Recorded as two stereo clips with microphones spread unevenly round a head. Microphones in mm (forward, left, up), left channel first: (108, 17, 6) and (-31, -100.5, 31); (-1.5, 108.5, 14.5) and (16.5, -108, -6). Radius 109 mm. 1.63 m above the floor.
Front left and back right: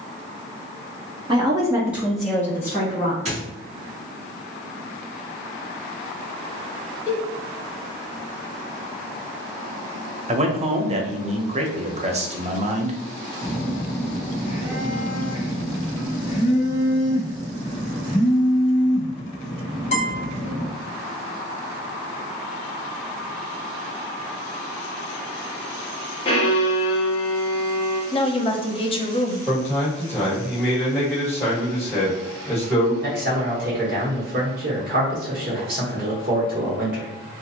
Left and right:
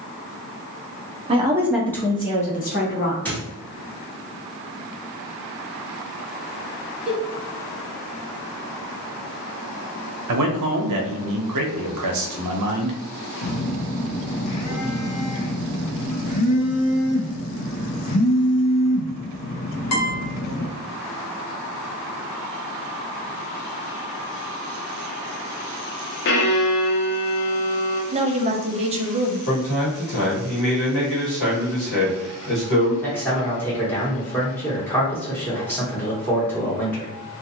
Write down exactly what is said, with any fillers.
I always met the twin sailors at the Striker Rock. I went home that evening greatly oppressed in my mind. No, you must engage your room. From time to time, he made a negative sign with his head, as though... Next summer, I'll take her down, new furniture and carpet, so she'll have something to look forward to all winter.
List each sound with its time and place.
1.3 s a woman speaking: 135° right, 0.6 m; by 3.1 s 115° left, 1.0 m
3.2 s a squeak: 175° left, 0.9 m
7.1 s a cowbell: 135° right, 1.4 m
10.3 s a man speaking: 85° right, 0.7 m
13.4 s a phone buzzing: 110° left, 0.7 m
19.9 s a guitar: 100° left, 0.9 m
26.2 s a violin: 110° left, 0.5 m
28.1 s a woman speaking: 20° right, 0.6 m
29.5 s a man speaking: 125° left, 1.6 m
33.0 s a man speaking: 175° left, 1.2 m